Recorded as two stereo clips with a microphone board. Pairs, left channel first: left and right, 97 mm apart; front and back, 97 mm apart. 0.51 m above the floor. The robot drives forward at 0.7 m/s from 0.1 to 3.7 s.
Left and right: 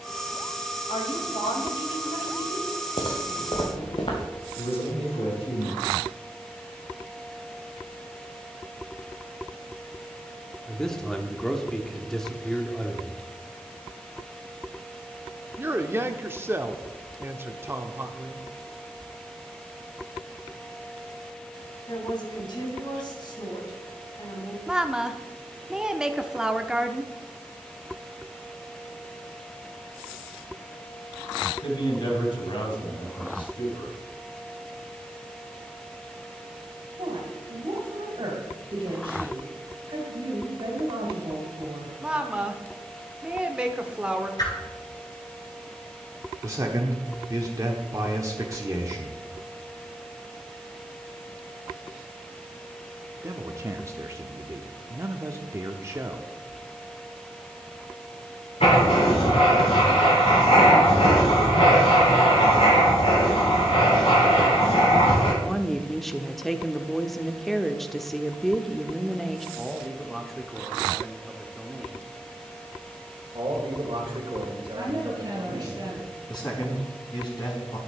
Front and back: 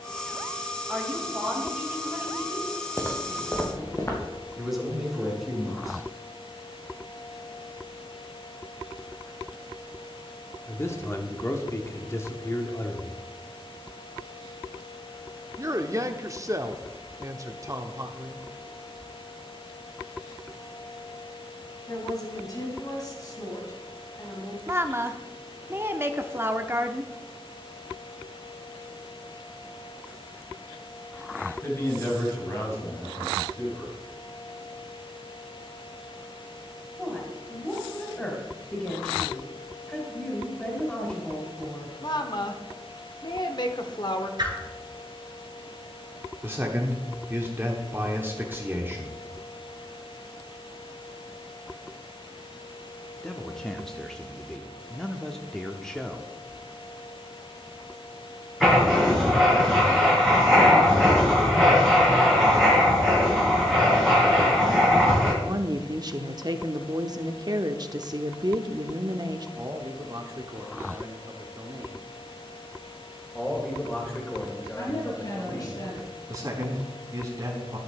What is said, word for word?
Are you fond of eating cookies? It was only for a few minutes. By this time, the grosbeak had disappeared utterly. You're a Yank yourself, answered Tom hotly. There was a continuous snort and a more... Mama, may I make a flower garden? Pippi endeavored to rouse them from stupor. Why, what on earth, began she, have you read an article for? Mama, may I make a flower? The second is death by asphyxiation. Devil a chance there seemed to be. None of us dared show. One evening she had taken the boys in a carriage to see a big illumination. All legal box recordings are in the public domain. All legal box recordings are in the public domain. The second is death by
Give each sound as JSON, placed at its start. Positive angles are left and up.
{"t": 0.9, "sound": "a woman speaking", "azimuth_deg": 90, "distance_m": 2.5}
{"t": 3.0, "sound": "footsteps", "azimuth_deg": 70, "distance_m": 2.5}
{"t": 4.6, "sound": "a man speaking", "azimuth_deg": 95, "distance_m": 4.5}
{"t": 10.7, "sound": "a man speaking", "azimuth_deg": 10, "distance_m": 1.2}
{"t": 15.6, "sound": "a man speaking", "azimuth_deg": -145, "distance_m": 0.8}
{"t": 21.9, "sound": "a woman speaking", "azimuth_deg": 50, "distance_m": 3.5}
{"t": 24.7, "sound": "a woman speaking", "azimuth_deg": -165, "distance_m": 0.8}
{"t": 31.6, "sound": "a man speaking", "azimuth_deg": 60, "distance_m": 3.5}
{"t": 37.0, "sound": "a woman speaking", "azimuth_deg": -75, "distance_m": 3.0}
{"t": 42.0, "sound": "a woman speaking", "azimuth_deg": -15, "distance_m": 1.2}
{"t": 44.4, "sound": "a whoosh", "azimuth_deg": 135, "distance_m": 3.5}
{"t": 46.4, "sound": "a man speaking", "azimuth_deg": -125, "distance_m": 1.2}
{"t": 53.2, "sound": "a man speaking", "azimuth_deg": -75, "distance_m": 0.8}
{"t": 58.6, "sound": "writing", "azimuth_deg": 85, "distance_m": 6.5}
{"t": 65.4, "sound": "a woman speaking", "azimuth_deg": 175, "distance_m": 0.8}
{"t": 69.6, "sound": "a man speaking", "azimuth_deg": 180, "distance_m": 1.4}
{"t": 73.3, "sound": "a man speaking", "azimuth_deg": -65, "distance_m": 2.0}
{"t": 74.8, "sound": "a woman speaking", "azimuth_deg": -50, "distance_m": 6.0}
{"t": 76.3, "sound": "a man speaking", "azimuth_deg": 125, "distance_m": 4.5}